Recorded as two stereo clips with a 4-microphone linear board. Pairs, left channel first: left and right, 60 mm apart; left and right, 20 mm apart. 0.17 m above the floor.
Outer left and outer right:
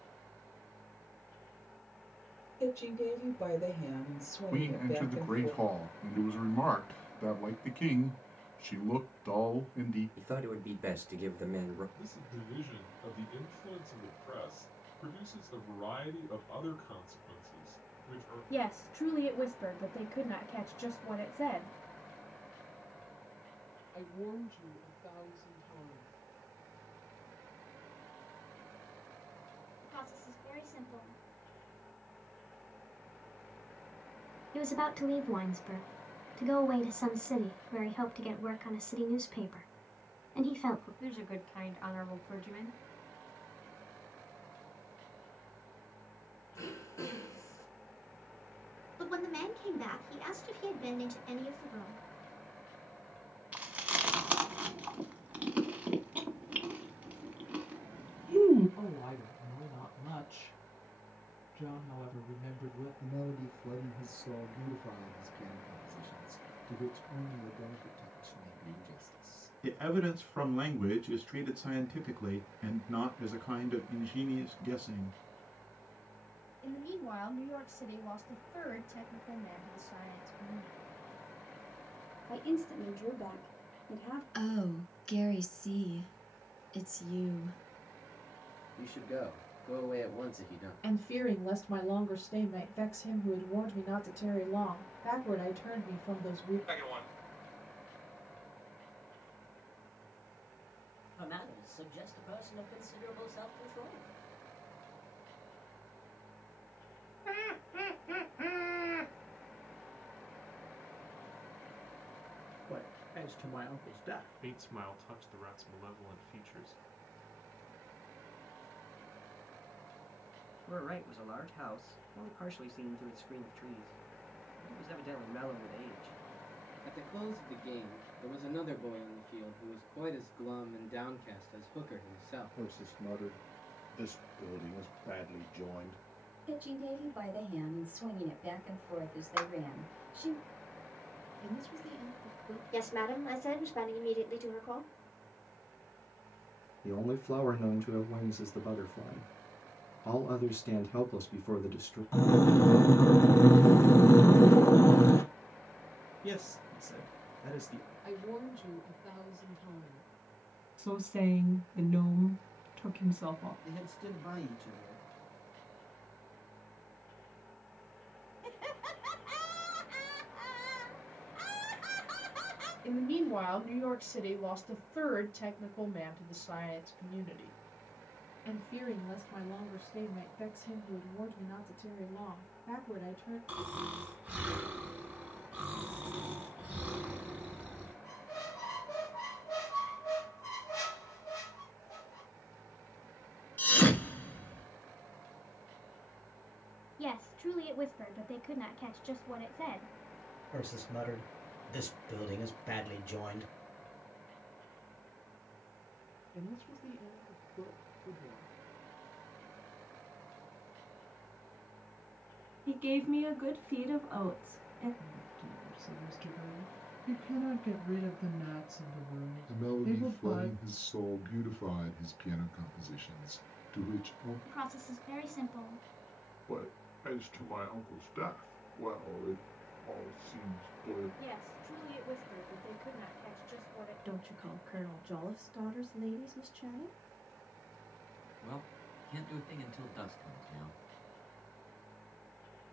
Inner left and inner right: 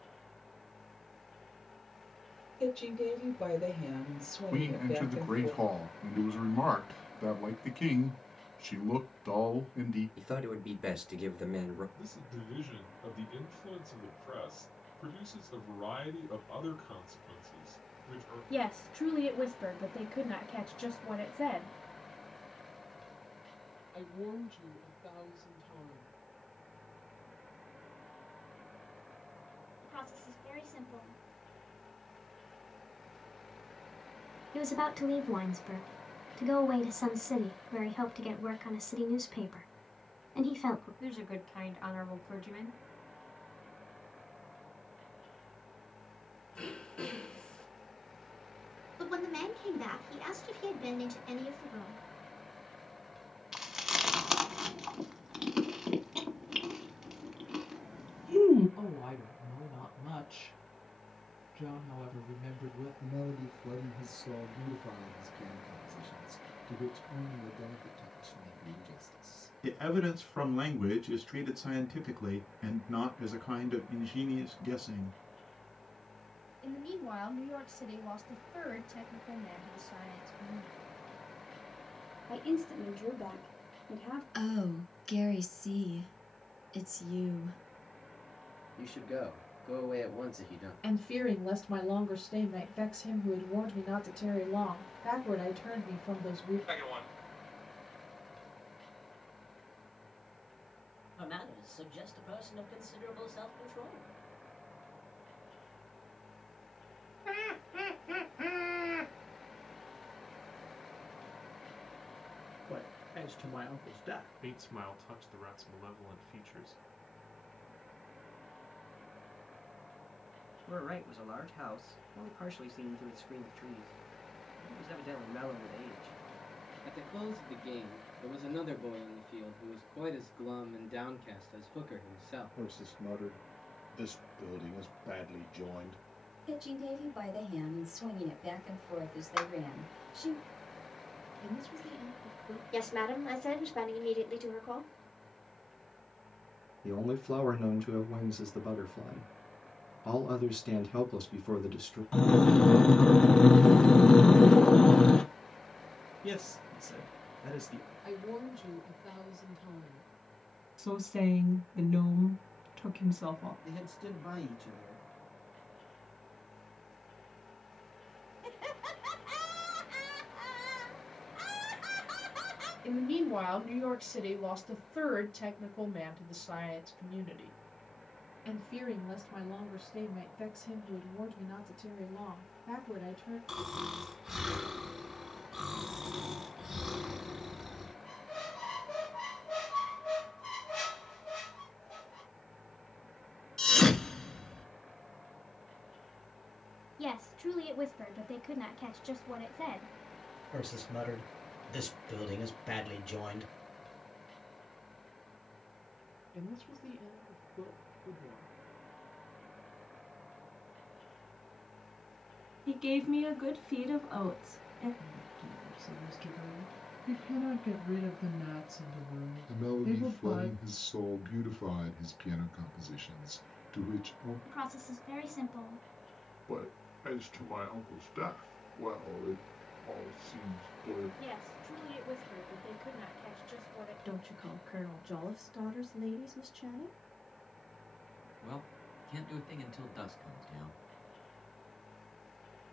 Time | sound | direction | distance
2.6 | a woman speaking | 55° left (ahead or behind) | 3 m
4.5 | a man speaking | 20° left (ahead or behind) | 1.0 m
10.2 | a man speaking | 30° right (ahead or behind) | 1.1 m
11.9 | a man speaking | 25° left (ahead or behind) | 2.5 m
18.5 | a woman speaking | 55° left (ahead or behind) | 3 m
23.9 | a woman speaking | 45° left (ahead or behind) | 3 m
29.8 | a woman speaking | 50° left (ahead or behind) | 2.5 m
34.5 | a woman speaking | 15° left (ahead or behind) | 1.1 m
41.0 | a woman speaking | 20° left (ahead or behind) | 1.3 m
46.5 | throat clearing | 70° left (ahead or behind) | 0.8 m
49.0 | a woman speaking | 20° left (ahead or behind) | 2 m
53.5 | chewing | 25° right (ahead or behind) | 0.9 m
58.8 | a woman speaking | 35° left (ahead or behind) | 3.5 m
63.0 | a man speaking | 30° left (ahead or behind) | 2 m
69.6 | a man speaking | 15° right (ahead or behind) | 1.7 m
76.6 | a woman speaking | 45° left (ahead or behind) | 3 m
82.3 | a woman speaking | 55° left (ahead or behind) | 3 m
84.3 | a woman speaking | 15° left (ahead or behind) | 2 m
88.8 | a man speaking | 30° left (ahead or behind) | 3 m
90.8 | a woman speaking | 55° left (ahead or behind) | 2.5 m
96.7 | a man speaking | 10° left (ahead or behind) | 1.4 m
101.2 | a man speaking | 45° left (ahead or behind) | 1.9 m
107.2 | laughter | 35° left (ahead or behind) | 1.7 m
112.7 | a man speaking | 25° left (ahead or behind) | 2.5 m
114.4 | a man speaking | 10° right (ahead or behind) | 1.5 m
120.7 | a man speaking | 10° left (ahead or behind) | 1.9 m
126.8 | a man speaking | 30° left (ahead or behind) | 3 m
132.6 | a man speaking | 45° left (ahead or behind) | 2.5 m
136.5 | a woman speaking | 25° right (ahead or behind) | 1.5 m
139.4 | a clap | 35° right (ahead or behind) | 1.3 m
141.4 | a woman speaking | centre (ahead or behind) | 1.7 m
142.7 | a woman speaking | 50° left (ahead or behind) | 3 m
146.8 | a man speaking | 45° left (ahead or behind) | 2 m
152.1 | breathing | 55° left (ahead or behind) | 0.6 m
156.2 | a man speaking | 35° left (ahead or behind) | 2.5 m
158.0 | a woman speaking | 10° right (ahead or behind) | 1.3 m
160.8 | a woman speaking | 20° right (ahead or behind) | 1.2 m
163.6 | a man speaking | 5° left (ahead or behind) | 1.2 m
168.4 | laughter | 15° left (ahead or behind) | 1.1 m
172.8 | a woman speaking | 30° left (ahead or behind) | 3 m
178.4 | a woman speaking | 30° left (ahead or behind) | 1.8 m
183.5 | snoring | 25° right (ahead or behind) | 1.5 m
188.0 | a squeak | 60° left (ahead or behind) | 2.5 m
193.6 | a thud | 30° left (ahead or behind) | 0.7 m
197.0 | a woman speaking | 20° left (ahead or behind) | 1.1 m
200.5 | a man speaking | 35° left (ahead or behind) | 3 m
206.3 | a woman speaking | 25° left (ahead or behind) | 2.5 m
212.7 | a woman speaking | 35° right (ahead or behind) | 1.4 m
215.0 | a woman speaking | centre (ahead or behind) | 1.3 m
219.5 | a man speaking | 25° left (ahead or behind) | 1.8 m
224.4 | a woman speaking | centre (ahead or behind) | 1.8 m
226.5 | a man speaking | 25° left (ahead or behind) | 1.7 m
231.2 | a woman speaking | 50° left (ahead or behind) | 2.5 m
234.1 | a woman speaking | 15° right (ahead or behind) | 1.2 m
238.4 | a man speaking | 20° left (ahead or behind) | 1.4 m